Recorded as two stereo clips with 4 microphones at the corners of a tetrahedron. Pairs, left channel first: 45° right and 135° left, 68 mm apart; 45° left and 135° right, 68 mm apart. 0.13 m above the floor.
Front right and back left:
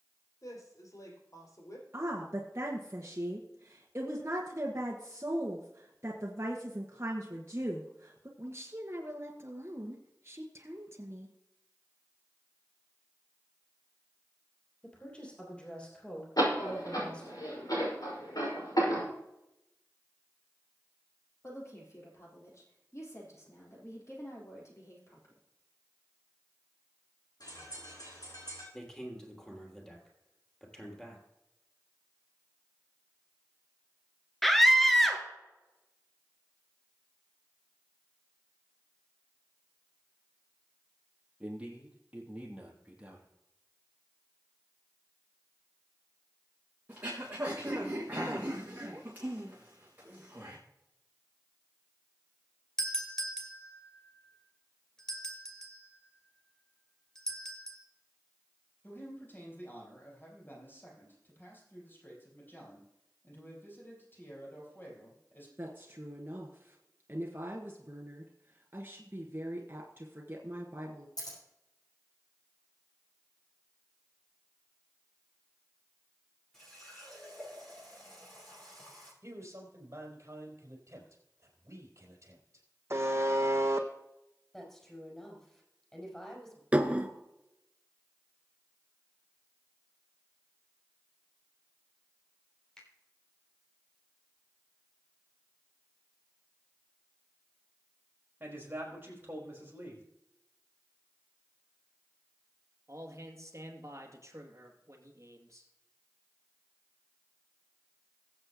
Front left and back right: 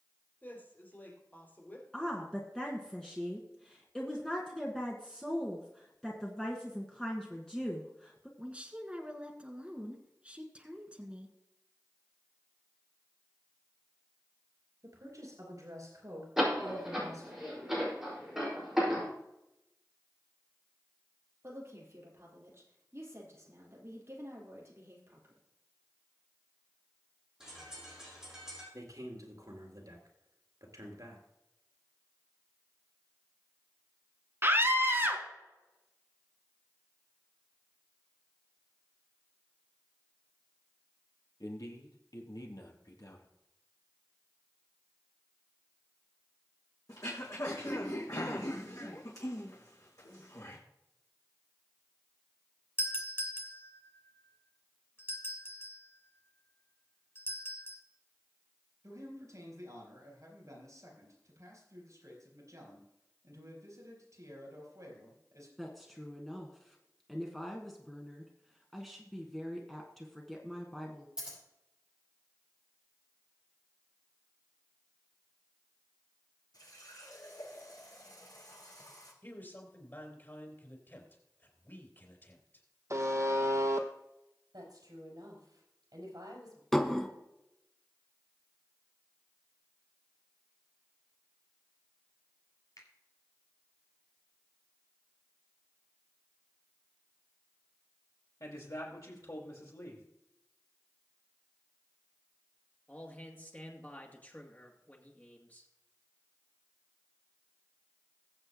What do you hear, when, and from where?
0.4 s a woman speaking: 15° right, 4.5 m
1.9 s a woman speaking: 125° left, 1.6 m
8.4 s a woman speaking: 160° left, 1.4 m
14.8 s a woman speaking: 115° right, 3 m
16.4 s a door slam: 50° right, 5.5 m
21.4 s a woman speaking: 85° right, 4 m
27.4 s a bird: 55° right, 4.5 m
28.7 s a man speaking: 125° right, 3 m
34.4 s a scream: 130° right, 1.3 m
41.4 s a man speaking: 65° left, 3 m
46.9 s throat clearing: 75° left, 4 m
52.8 s a doorbell: 30° left, 2 m
58.8 s a man speaking: 100° right, 4.5 m
65.6 s a woman speaking: 130° left, 1.4 m
71.2 s scissors: 55° right, 6 m
76.5 s a running tap: 35° left, 6 m
79.2 s a man speaking: 100° left, 3.5 m
82.9 s a buzzer: 175° right, 1.2 m
84.5 s a woman speaking: 125° right, 5 m
86.7 s dishes clattering: 120° left, 0.9 m
92.8 s a finger snap: 35° left, 3.5 m
98.4 s a man speaking: 75° left, 5 m
102.9 s a man speaking: 105° left, 2 m